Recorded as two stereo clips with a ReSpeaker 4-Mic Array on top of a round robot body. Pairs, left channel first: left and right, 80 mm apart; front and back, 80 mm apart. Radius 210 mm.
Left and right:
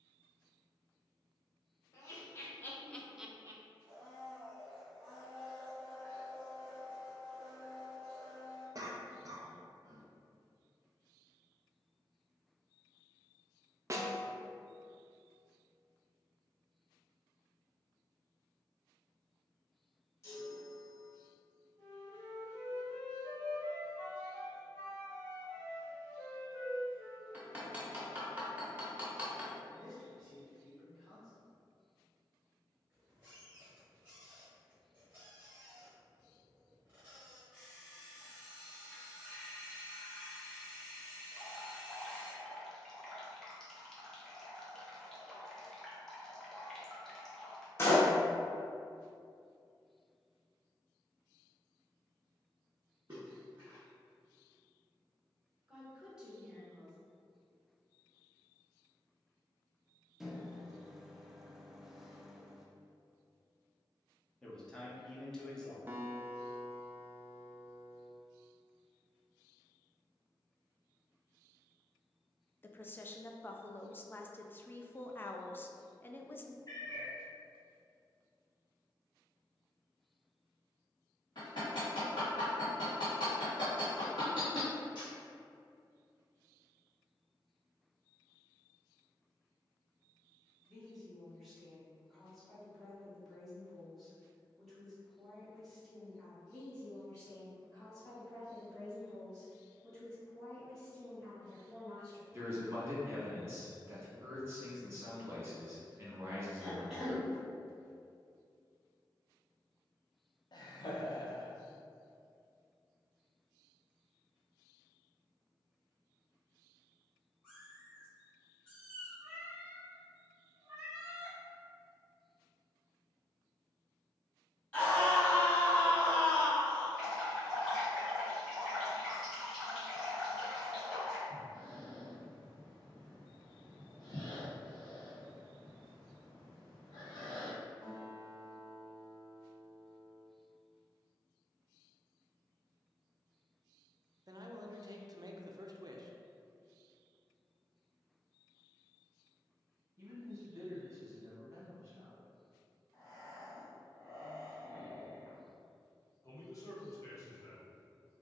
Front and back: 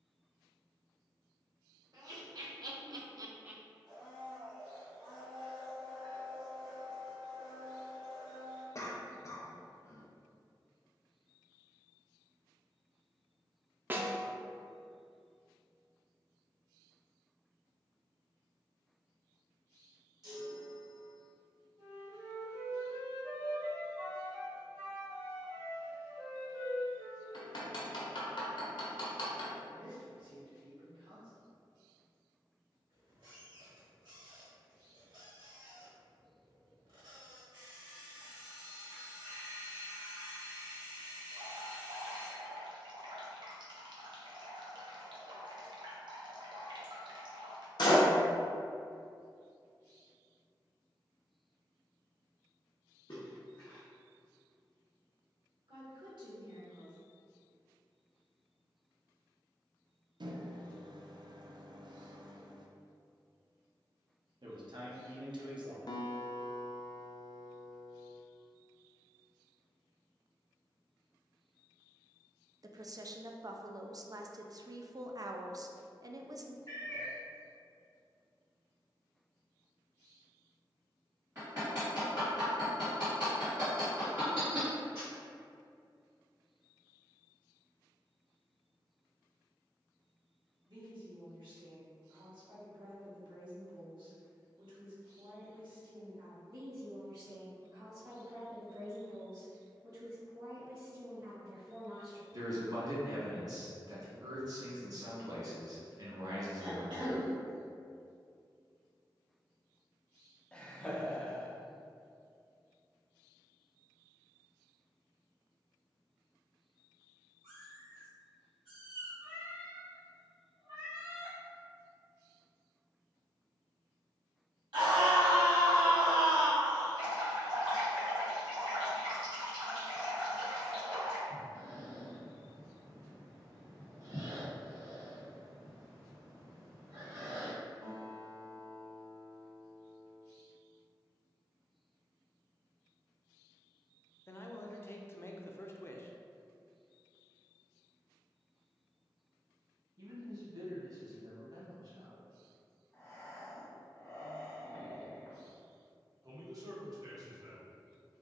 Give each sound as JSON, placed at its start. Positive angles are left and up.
{"t": 1.9, "sound": "laughter", "azimuth_deg": 145, "distance_m": 1.6}
{"t": 3.9, "sound": "a blender", "azimuth_deg": -105, "distance_m": 0.7}
{"t": 8.8, "sound": "a cough", "azimuth_deg": -50, "distance_m": 0.8}
{"t": 13.9, "sound": "a snare drum", "azimuth_deg": -125, "distance_m": 0.7}
{"t": 20.2, "sound": "a chime", "azimuth_deg": 145, "distance_m": 1.7}
{"t": 21.8, "sound": "a flute", "azimuth_deg": 155, "distance_m": 1.7}
{"t": 27.3, "sound": "hammering", "azimuth_deg": -20, "distance_m": 0.9}
{"t": 29.6, "sound": "a man speaking", "azimuth_deg": 180, "distance_m": 1.5}
{"t": 32.9, "sound": "a squeak", "azimuth_deg": -160, "distance_m": 1.5}
{"t": 37.5, "sound": "an alarm clock", "azimuth_deg": 180, "distance_m": 1.3}
{"t": 41.3, "sound": "dripping", "azimuth_deg": 175, "distance_m": 1.0}
{"t": 47.8, "sound": "a door slam", "azimuth_deg": 30, "distance_m": 0.6}
{"t": 53.1, "sound": "a splash", "azimuth_deg": -35, "distance_m": 0.5}
{"t": 55.7, "sound": "a woman speaking", "azimuth_deg": -170, "distance_m": 1.6}
{"t": 60.2, "sound": "a microwave", "azimuth_deg": -175, "distance_m": 0.6}
{"t": 64.4, "sound": "a man speaking", "azimuth_deg": 175, "distance_m": 1.2}
{"t": 65.9, "sound": "a guitar", "azimuth_deg": -25, "distance_m": 0.6}
{"t": 72.6, "sound": "a woman speaking", "azimuth_deg": 150, "distance_m": 0.6}
{"t": 76.7, "sound": "a cat meowing", "azimuth_deg": 50, "distance_m": 1.4}
{"t": 81.3, "sound": "hammering", "azimuth_deg": 130, "distance_m": 0.9}
{"t": 85.0, "sound": "a camera shutter", "azimuth_deg": 120, "distance_m": 1.0}
{"t": 90.7, "sound": "a woman speaking", "azimuth_deg": 180, "distance_m": 1.8}
{"t": 96.5, "sound": "a woman speaking", "azimuth_deg": 145, "distance_m": 1.8}
{"t": 102.3, "sound": "a man speaking", "azimuth_deg": -150, "distance_m": 1.7}
{"t": 106.6, "sound": "a cough", "azimuth_deg": 180, "distance_m": 1.9}
{"t": 110.5, "sound": "laughter", "azimuth_deg": 75, "distance_m": 1.0}
{"t": 117.4, "sound": "a cat meowing", "azimuth_deg": -170, "distance_m": 0.6}
{"t": 119.2, "sound": "a cat meowing", "azimuth_deg": -155, "distance_m": 2.0}
{"t": 124.7, "sound": "a scream", "azimuth_deg": 160, "distance_m": 1.9}
{"t": 126.9, "sound": "dripping", "azimuth_deg": 180, "distance_m": 1.7}
{"t": 131.3, "sound": "breathing", "azimuth_deg": 130, "distance_m": 1.4}
{"t": 137.8, "sound": "a guitar", "azimuth_deg": -155, "distance_m": 1.6}
{"t": 144.3, "sound": "a man speaking", "azimuth_deg": -55, "distance_m": 0.6}
{"t": 150.0, "sound": "a man speaking", "azimuth_deg": -145, "distance_m": 1.3}
{"t": 152.9, "sound": "breathing", "azimuth_deg": 55, "distance_m": 1.3}
{"t": 156.2, "sound": "a man speaking", "azimuth_deg": 140, "distance_m": 1.2}